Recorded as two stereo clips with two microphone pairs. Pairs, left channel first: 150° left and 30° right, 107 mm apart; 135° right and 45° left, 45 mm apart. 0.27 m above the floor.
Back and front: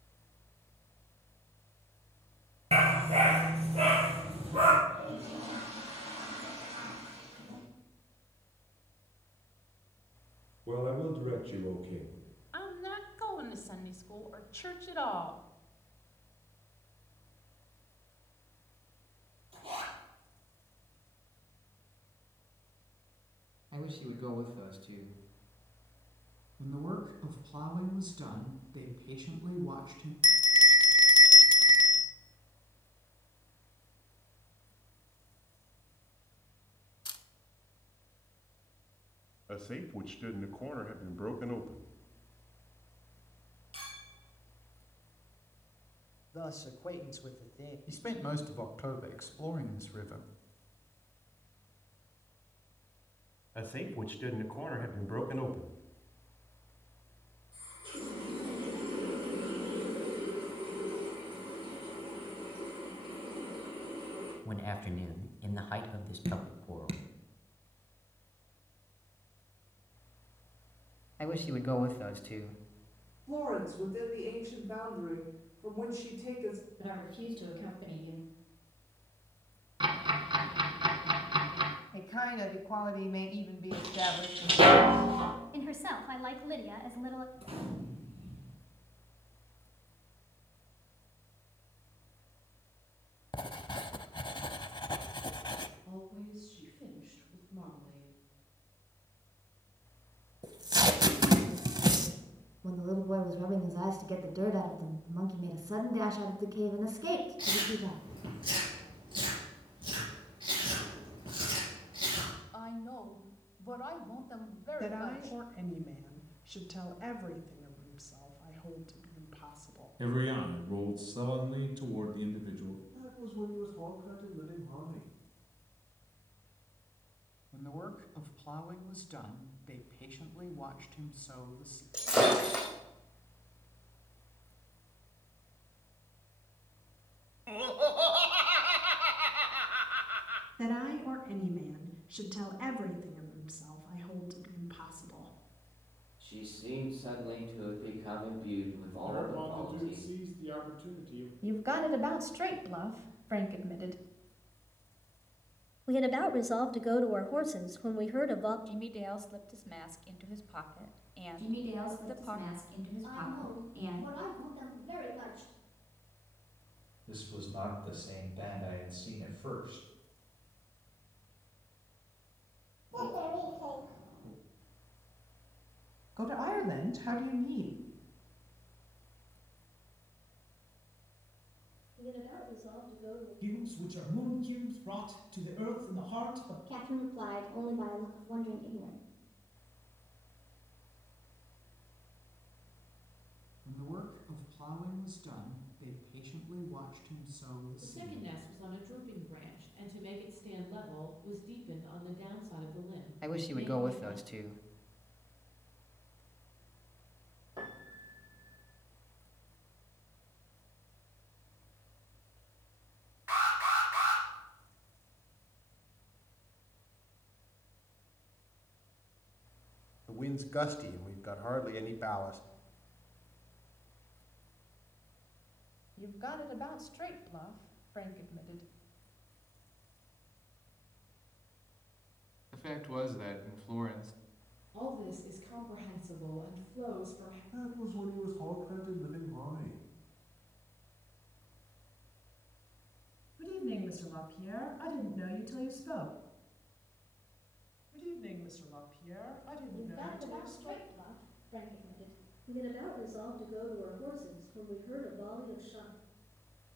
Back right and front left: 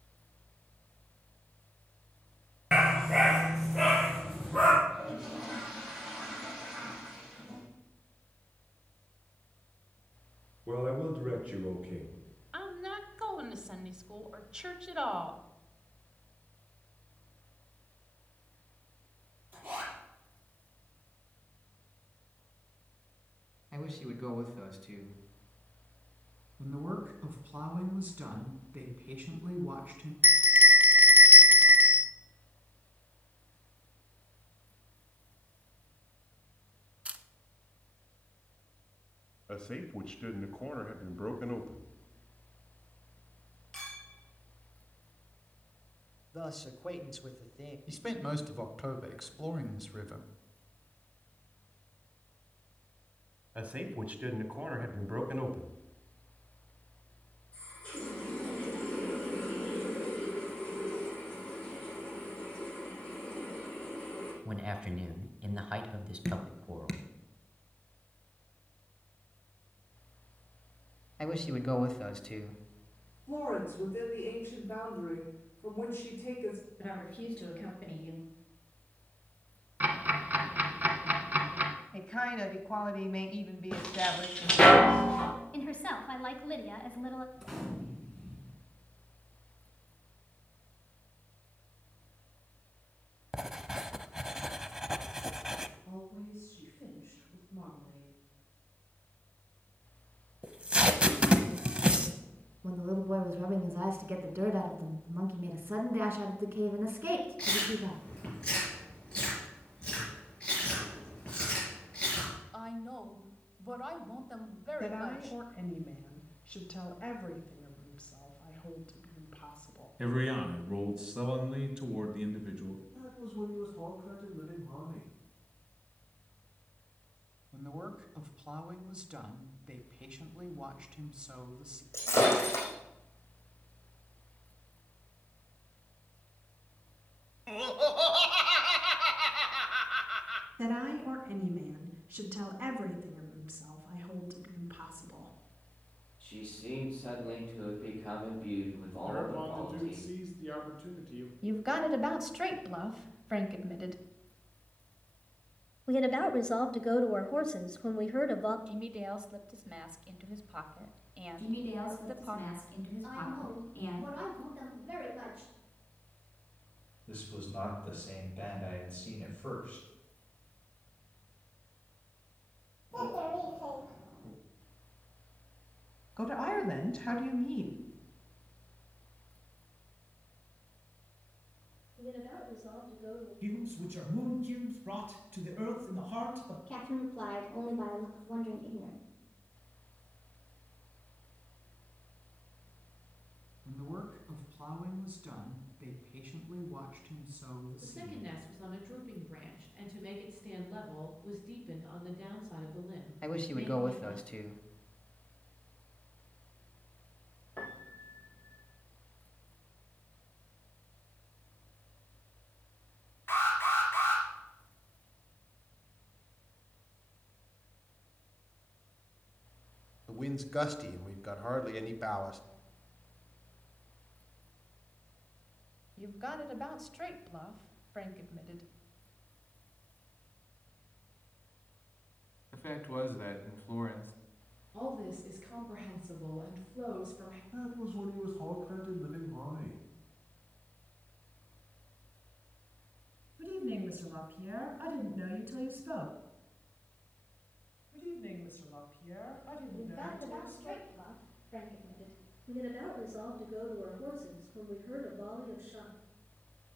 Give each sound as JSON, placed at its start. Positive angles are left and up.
{"t": 2.7, "sound": "a dog barking", "azimuth_deg": -25, "distance_m": 2.0}
{"t": 4.9, "sound": "a toilet flushing", "azimuth_deg": -35, "distance_m": 6.0}
{"t": 10.7, "sound": "a man speaking", "azimuth_deg": -15, "distance_m": 4.5}
{"t": 12.5, "sound": "a woman speaking", "azimuth_deg": 105, "distance_m": 1.2}
{"t": 19.5, "sound": "a zipper", "azimuth_deg": -5, "distance_m": 5.5}
{"t": 23.7, "sound": "a man speaking", "azimuth_deg": -50, "distance_m": 2.5}
{"t": 26.6, "sound": "a woman speaking", "azimuth_deg": 5, "distance_m": 3.0}
{"t": 30.2, "sound": "a bell", "azimuth_deg": 0, "distance_m": 0.5}
{"t": 37.0, "sound": "a camera shutter", "azimuth_deg": 105, "distance_m": 0.5}
{"t": 39.5, "sound": "a man speaking", "azimuth_deg": -140, "distance_m": 0.9}
{"t": 43.7, "sound": "a clink", "azimuth_deg": -55, "distance_m": 3.0}
{"t": 46.3, "sound": "a man speaking", "azimuth_deg": 145, "distance_m": 1.0}
{"t": 47.9, "sound": "a man speaking", "azimuth_deg": 130, "distance_m": 1.2}
{"t": 53.5, "sound": "a man speaking", "azimuth_deg": 85, "distance_m": 1.5}
{"t": 57.5, "sound": "a running tap", "azimuth_deg": -65, "distance_m": 7.0}
{"t": 64.5, "sound": "a man speaking", "azimuth_deg": 90, "distance_m": 1.6}
{"t": 66.2, "sound": "dripping", "azimuth_deg": -55, "distance_m": 1.4}
{"t": 71.2, "sound": "a man speaking", "azimuth_deg": -175, "distance_m": 1.0}
{"t": 73.3, "sound": "a woman speaking", "azimuth_deg": -95, "distance_m": 6.0}
{"t": 76.8, "sound": "a woman speaking", "azimuth_deg": -70, "distance_m": 5.0}
{"t": 79.8, "sound": "ticking", "azimuth_deg": 0, "distance_m": 1.5}
{"t": 81.9, "sound": "a man speaking", "azimuth_deg": 170, "distance_m": 1.2}
{"t": 83.7, "sound": "footsteps", "azimuth_deg": -60, "distance_m": 2.5}
{"t": 85.5, "sound": "a woman speaking", "azimuth_deg": -85, "distance_m": 1.8}
{"t": 87.3, "sound": "a gunshot", "azimuth_deg": -40, "distance_m": 2.5}
{"t": 93.3, "sound": "writing", "azimuth_deg": 120, "distance_m": 0.7}
{"t": 95.8, "sound": "a woman speaking", "azimuth_deg": -115, "distance_m": 4.5}
{"t": 100.4, "sound": "tape being pulled", "azimuth_deg": -10, "distance_m": 1.0}
{"t": 102.6, "sound": "a woman speaking", "azimuth_deg": 20, "distance_m": 2.5}
{"t": 107.4, "sound": "chewing", "azimuth_deg": -70, "distance_m": 5.5}
{"t": 112.5, "sound": "a woman speaking", "azimuth_deg": 135, "distance_m": 1.4}
{"t": 114.8, "sound": "a woman speaking", "azimuth_deg": -120, "distance_m": 1.0}
{"t": 120.0, "sound": "a man speaking", "azimuth_deg": -20, "distance_m": 1.9}
{"t": 122.9, "sound": "a man speaking", "azimuth_deg": -45, "distance_m": 6.5}
{"t": 127.5, "sound": "a woman speaking", "azimuth_deg": 85, "distance_m": 1.2}
{"t": 131.9, "sound": "breaking glass", "azimuth_deg": -115, "distance_m": 4.5}
{"t": 137.5, "sound": "laughter", "azimuth_deg": -30, "distance_m": 1.1}
{"t": 140.6, "sound": "a woman speaking", "azimuth_deg": 45, "distance_m": 2.5}
{"t": 146.2, "sound": "a man speaking", "azimuth_deg": -70, "distance_m": 7.5}
{"t": 149.0, "sound": "a man speaking", "azimuth_deg": -55, "distance_m": 4.0}
{"t": 151.4, "sound": "a woman speaking", "azimuth_deg": -25, "distance_m": 1.2}
{"t": 155.9, "sound": "a woman speaking", "azimuth_deg": -120, "distance_m": 0.9}
{"t": 158.7, "sound": "a woman speaking", "azimuth_deg": 65, "distance_m": 1.0}
{"t": 161.4, "sound": "a woman speaking", "azimuth_deg": -95, "distance_m": 3.5}
{"t": 163.0, "sound": "a woman speaking", "azimuth_deg": -10, "distance_m": 6.5}
{"t": 167.1, "sound": "a man speaking", "azimuth_deg": -70, "distance_m": 8.0}
{"t": 172.9, "sound": "a child speaking", "azimuth_deg": -55, "distance_m": 5.5}
{"t": 176.2, "sound": "a woman speaking", "azimuth_deg": -70, "distance_m": 1.3}
{"t": 182.0, "sound": "a woman speaking", "azimuth_deg": -35, "distance_m": 5.5}
{"t": 183.4, "sound": "a man speaking", "azimuth_deg": 10, "distance_m": 5.0}
{"t": 186.7, "sound": "a woman speaking", "azimuth_deg": -70, "distance_m": 8.0}
{"t": 193.7, "sound": "a woman speaking", "azimuth_deg": 0, "distance_m": 2.5}
{"t": 197.8, "sound": "a woman speaking", "azimuth_deg": -25, "distance_m": 5.0}
{"t": 203.2, "sound": "a man speaking", "azimuth_deg": -115, "distance_m": 1.1}
{"t": 207.6, "sound": "a piano", "azimuth_deg": -80, "distance_m": 2.0}
{"t": 213.3, "sound": "an alarm", "azimuth_deg": -100, "distance_m": 4.0}
{"t": 220.1, "sound": "a man speaking", "azimuth_deg": 140, "distance_m": 1.0}
{"t": 226.0, "sound": "a woman speaking", "azimuth_deg": 140, "distance_m": 1.2}
{"t": 232.5, "sound": "a man speaking", "azimuth_deg": -115, "distance_m": 1.6}
{"t": 234.7, "sound": "a woman speaking", "azimuth_deg": -20, "distance_m": 5.0}
{"t": 237.5, "sound": "a man speaking", "azimuth_deg": 10, "distance_m": 1.8}
{"t": 243.4, "sound": "a woman speaking", "azimuth_deg": 75, "distance_m": 3.0}
{"t": 247.9, "sound": "a woman speaking", "azimuth_deg": -130, "distance_m": 2.5}
{"t": 249.7, "sound": "a woman speaking", "azimuth_deg": -65, "distance_m": 7.5}
{"t": 252.5, "sound": "a woman speaking", "azimuth_deg": 15, "distance_m": 3.5}